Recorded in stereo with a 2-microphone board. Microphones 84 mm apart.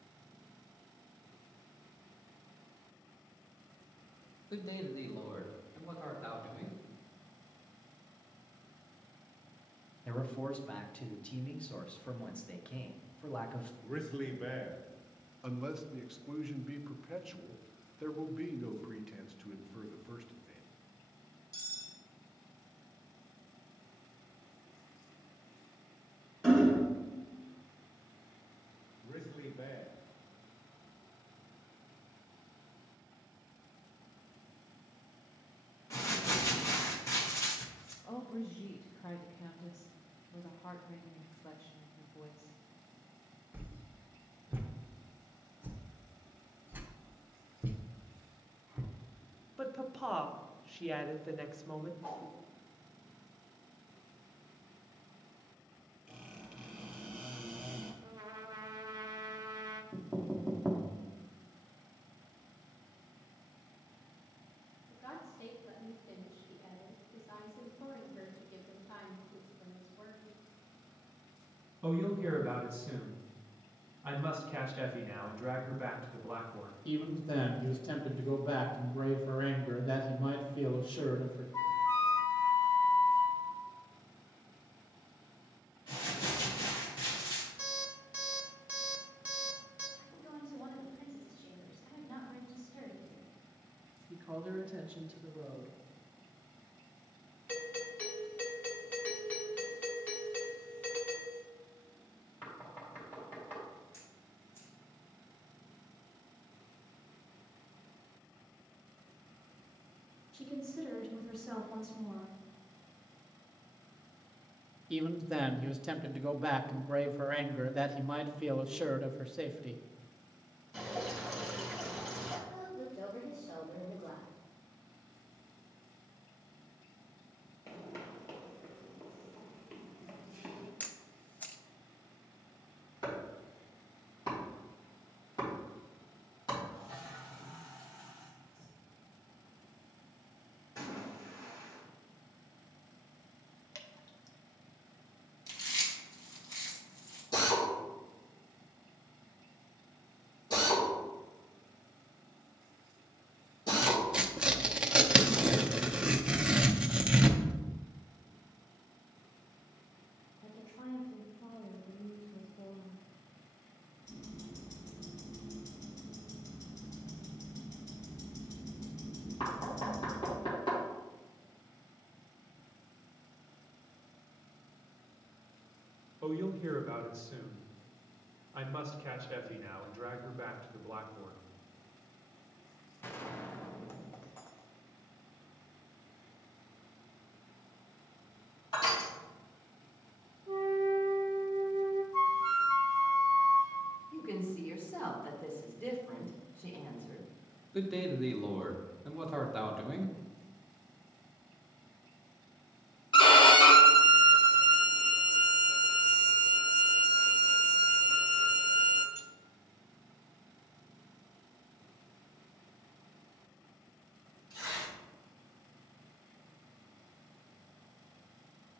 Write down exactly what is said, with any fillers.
Good day to thee, Lord, and what art thou doing? They were forced back to the teeming source from whence they came, for lack of grisly bad. Unless the exclusion be perpetual, there will be no pretense to infer the first advantage. Grisly bad. Oh, Brigitte, cried the Countess, with a heart-rending inflection in her voice. But Papa, she added the next moment. For God's sake, let me finish, he added, his eyes imploring her to give him time to explain his worry. Oh, you'll hear about it soon. I must catch Effie now and drag her back to the Blackboard. Even then, he was tempted to go back and brave her anger, that he might feel assured of her. I go into one of the princess's chambers. I have not right to stir here. He called her attention to the road. She considered with herself once more. Even then, he was tempted to go back and brave her anger, that he might feel assured of her safety. Edward looked over his shoulder in the glass. Triumphant fire the news was born. Oh, you'll hear about it soon. I must catch Effie now and drag her back to the Blackboard. You can see yourself that this is different, she answered. Good day to thee, Lord, and what art thou doing?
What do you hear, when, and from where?
4.5 s a man speaking: 50° left (ahead or behind), 0.7 m; by 6.8 s 25° left (ahead or behind), 2.5 m
10.1 s a man speaking: 15° left (ahead or behind), 0.7 m
13.8 s a man speaking: 10° left (ahead or behind), 0.9 m
15.4 s a man speaking: 5° right (ahead or behind), 0.6 m
21.5 s cutlery clinking: 40° left (ahead or behind), 1.6 m
26.4 s hammering: 5° left (ahead or behind), 1.2 m
29.0 s a man speaking: 55° left (ahead or behind), 1.0 m
35.9 s crumpling: 35° left (ahead or behind), 0.9 m
38.0 s a woman speaking: 35° left (ahead or behind), 0.5 m
43.5 s a whoosh: 25° right (ahead or behind), 0.6 m
49.6 s a woman speaking: centre (ahead or behind), 0.6 m
52.0 s a whoosh: 20° left (ahead or behind), 2 m
56.1 s a squeak: 5° right (ahead or behind), 2.0 m
58.0 s a trumpet: 50° right (ahead or behind), 0.5 m
59.9 s knocking: centre (ahead or behind), 0.8 m
64.9 s a woman speaking: 35° left (ahead or behind), 1.4 m
71.8 s a man speaking: 10° right (ahead or behind), 1.3 m
76.8 s a man speaking: 75° left (ahead or behind), 1.4 m
81.5 s a flute: 35° left (ahead or behind), 0.6 m
85.9 s crumpling: 75° left (ahead or behind), 2.5 m
87.6 s an alarm clock: 20° right (ahead or behind), 0.9 m
90.0 s a woman speaking: 65° left (ahead or behind), 2.5 m
94.1 s a woman speaking: 15° right (ahead or behind), 1.1 m
97.5 s a doorbell: 20° left (ahead or behind), 0.9 m
102.4 s knocking: 25° left (ahead or behind), 2.5 m
103.9 s a camera shutter: 30° left (ahead or behind), 1.8 m
110.3 s a woman speaking: 5° left (ahead or behind), 1.8 m
114.9 s a man speaking: 5° right (ahead or behind), 0.5 m
120.7 s dripping: centre (ahead or behind), 1.7 m
122.5 s a woman speaking: 70° left (ahead or behind), 2.5 m
127.7 s footsteps: 40° left (ahead or behind), 2.0 m; by 130.7 s 15° right (ahead or behind), 1.7 m
130.8 s a camera shutter: 20° left (ahead or behind), 0.5 m
133.0 s chopping: 65° left (ahead or behind), 3 m
136.7 s a toilet flushing: 80° left, 2 m
140.8 s a splash: 45° left (ahead or behind), 2.5 m
143.8 s dripping: 45° left (ahead or behind), 0.7 m
145.5 s chewing: 45° left (ahead or behind), 1.4 m
147.3 s a drill: 60° left (ahead or behind), 2 m
153.8 s tearing paper: 10° right (ahead or behind), 0.6 m
160.4 s a woman speaking: 65° left (ahead or behind), 0.8 m
164.0 s ticking: 50° left (ahead or behind), 2 m
169.4 s knocking: 85° left, 2.0 m
176.2 s a man speaking: 30° right (ahead or behind), 0.8 m
183.0 s a gunshot: 25° left (ahead or behind), 0.5 m
188.7 s crushing: 65° left (ahead or behind), 3 m
190.5 s a flute: 70° right (ahead or behind), 0.6 m
192.1 s a flute: 50° left (ahead or behind), 1.2 m
194.1 s a woman speaking: 20° left (ahead or behind), 1.5 m
197.7 s a man speaking: centre (ahead or behind), 0.7 m
203.1 s a violin: 75° left (ahead or behind), 0.7 m
209.2 s keys jangling: 30° right (ahead or behind), 0.5 m
214.5 s tearing paper: 60° left (ahead or behind), 3 m